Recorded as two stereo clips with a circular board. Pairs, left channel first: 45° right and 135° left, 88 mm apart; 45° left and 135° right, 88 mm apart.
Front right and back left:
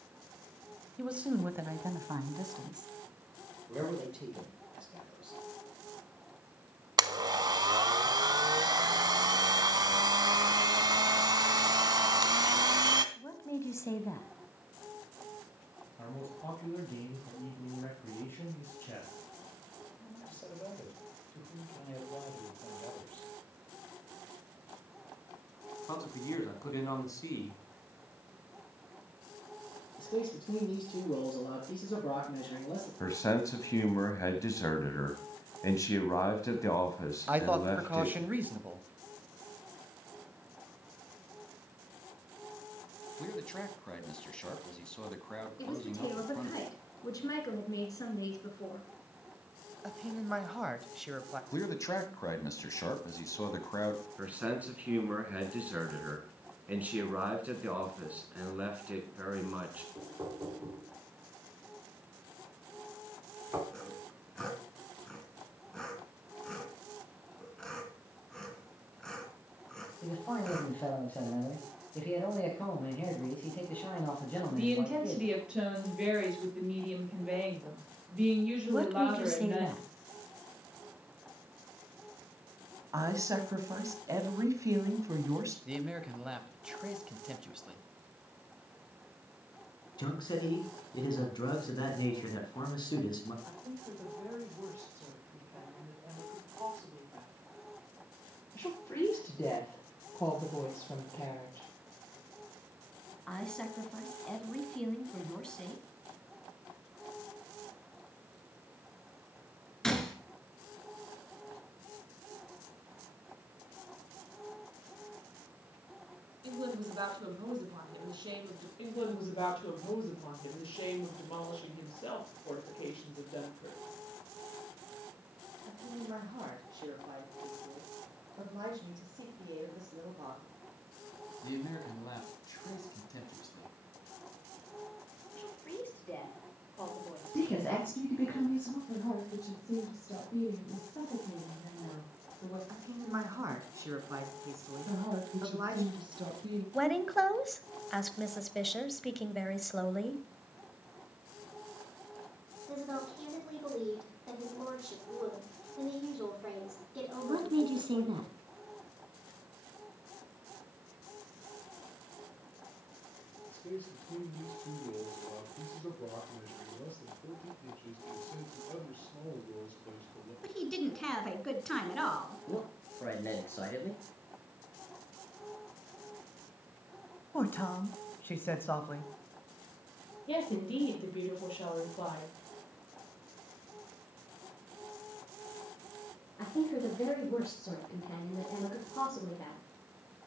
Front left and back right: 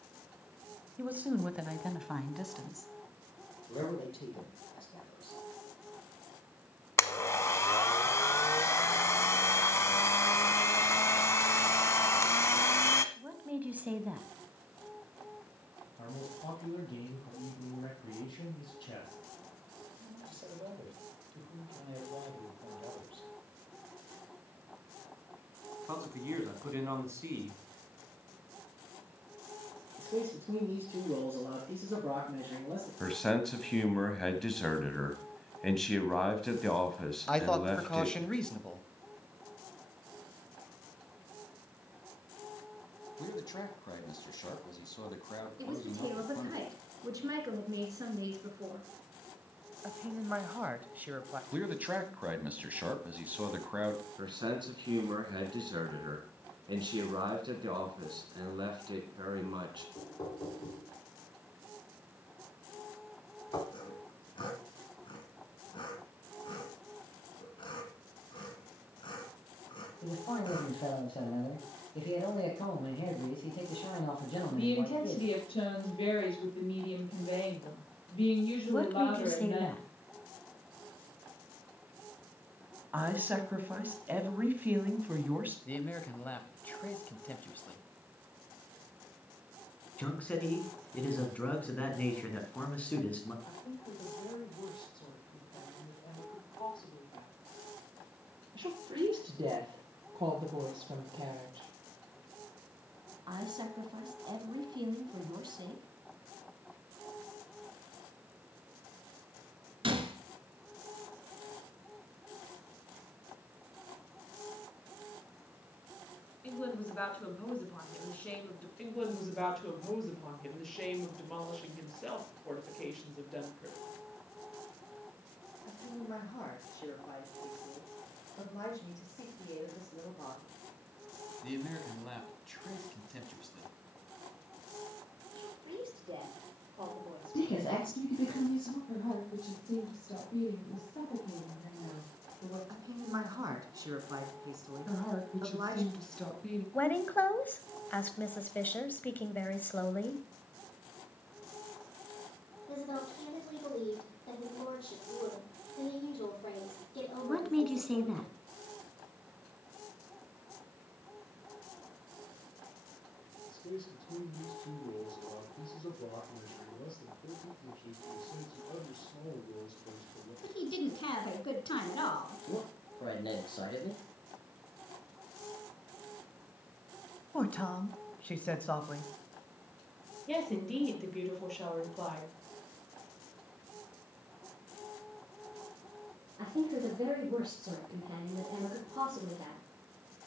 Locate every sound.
1.0 s a woman speaking: 155° right, 1.0 m; by 2.9 s 135° left, 1.6 m
3.7 s a man speaking: 55° left, 7 m
7.0 s a blender: 100° left, 0.7 m
13.2 s a woman speaking: 75° right, 1.2 m
16.0 s a man speaking: 20° left, 6 m
20.0 s a man speaking: 115° right, 6.5 m
25.9 s a man speaking: 85° right, 2.5 m
30.0 s a man speaking: 70° right, 5.5 m
33.0 s a man speaking: 40° right, 1.2 m
37.3 s a man speaking: 115° left, 1.0 m
43.2 s a man speaking: 30° left, 1.5 m
45.6 s a woman speaking: 90° right, 3 m
49.8 s a man speaking: 145° right, 1.0 m
51.5 s a man speaking: 75° right, 1.4 m
54.2 s a man speaking: 155° right, 3 m
60.0 s knocking: 75° left, 2.5 m
63.7 s sawing: 35° left, 2.5 m
70.0 s a man speaking: 25° left, 6.5 m
74.5 s a woman speaking: 55° left, 5 m
78.7 s a woman speaking: 75° left, 1.1 m
82.9 s a woman speaking: 165° left, 1.6 m
85.7 s a man speaking: 70° left, 1.0 m
90.0 s a man speaking: 30° right, 3 m
93.4 s a woman speaking: 70° left, 6.5 m
98.5 s a woman speaking: 105° right, 5.5 m
103.3 s a woman speaking: 125° right, 1.6 m
109.8 s a gunshot: 130° right, 1.5 m
116.4 s a woman speaking: 115° left, 3 m
118.8 s a woman speaking: 40° right, 5 m
125.7 s a man speaking: 95° left, 5.5 m
131.4 s a man speaking: 40° right, 2 m
135.3 s a woman speaking: 115° right, 6.5 m
137.3 s a woman speaking: 25° left, 3.5 m
138.9 s a woman speaking: straight ahead, 4.5 m
142.7 s a man speaking: 175° right, 2.5 m
144.9 s a woman speaking: 125° left, 3 m
146.7 s a woman speaking: 45° left, 1.1 m
152.7 s a woman speaking: 55° left, 7.5 m
157.2 s a woman speaking: 140° left, 2 m
163.5 s a man speaking: 25° left, 6 m
170.4 s a woman speaking: 40° left, 2 m
172.5 s a man speaking: 15° left, 3.5 m
177.3 s a man speaking: 10° right, 1.1 m
180.3 s a woman speaking: 45° right, 5 m
186.4 s a woman speaking: 100° right, 4 m